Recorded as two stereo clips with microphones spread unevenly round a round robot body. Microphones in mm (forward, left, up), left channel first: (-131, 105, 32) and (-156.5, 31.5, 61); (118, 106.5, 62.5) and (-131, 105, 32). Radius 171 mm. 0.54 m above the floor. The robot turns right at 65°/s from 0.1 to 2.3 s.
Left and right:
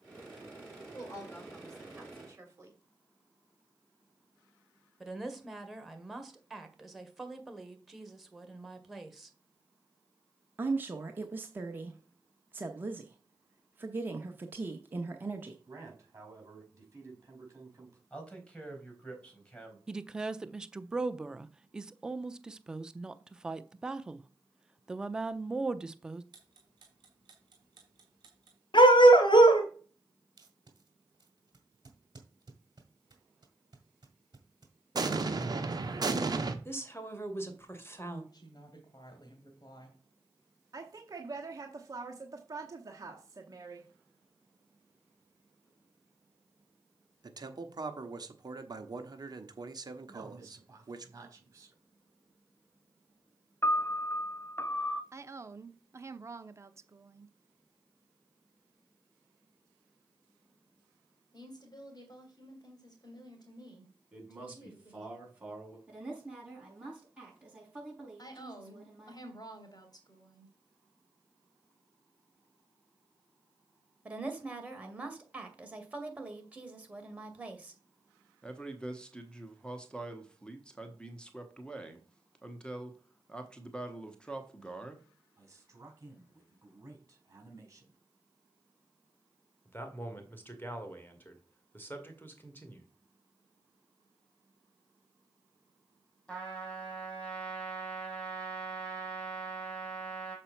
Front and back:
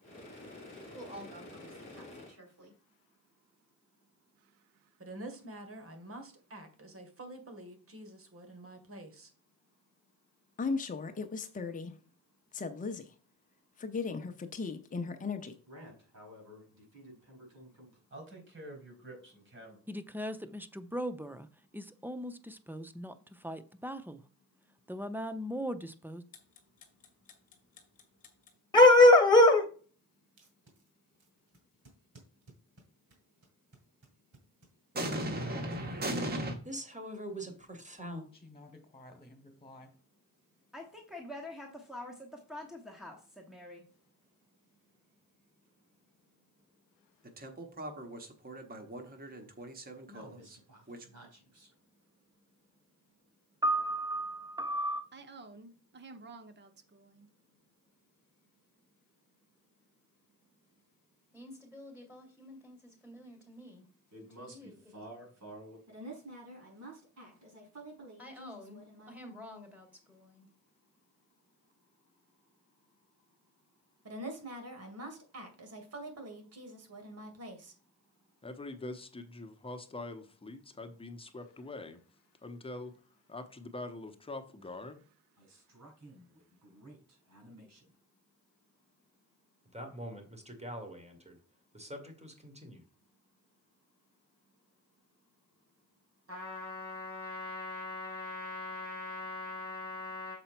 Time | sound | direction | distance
0.9 | a woman speaking | 100° left | 3 m
5.0 | a woman speaking | 155° left | 2.0 m
10.6 | a woman speaking | 30° right | 0.7 m
15.7 | a man speaking | 165° right | 5.5 m
18.1 | a man speaking | 150° left | 4.5 m
19.9 | a woman speaking | 130° left | 0.6 m
26.3 | ticking | 60° right | 1.0 m
28.7 | a dog barking | 75° left | 1.5 m
30.4 | tape being pulled | 145° right | 1.9 m
35.0 | an explosion | 155° right | 1.2 m
36.6 | a woman speaking | 125° left | 2 m
38.3 | a woman speaking | 70° left | 1.6 m
40.7 | a woman speaking | 110° right | 1.1 m
47.2 | a man speaking | 150° right | 1.3 m
50.1 | a man speaking | 160° right | 4.5 m
53.6 | a piano | 110° left | 1.1 m
55.1 | a woman speaking | 175° right | 0.9 m
61.3 | a woman speaking | 95° left | 2.5 m
64.1 | a man speaking | 175° left | 5 m
65.9 | a woman speaking | 175° left | 5.5 m
68.2 | a woman speaking | 100° left | 2.5 m
74.0 | a woman speaking | 175° left | 2.5 m
78.4 | a man speaking | 65° left | 1.1 m
85.4 | a man speaking | 160° right | 4.5 m
89.7 | a man speaking | 120° left | 2.5 m
96.3 | a trumpet | 150° left | 4.5 m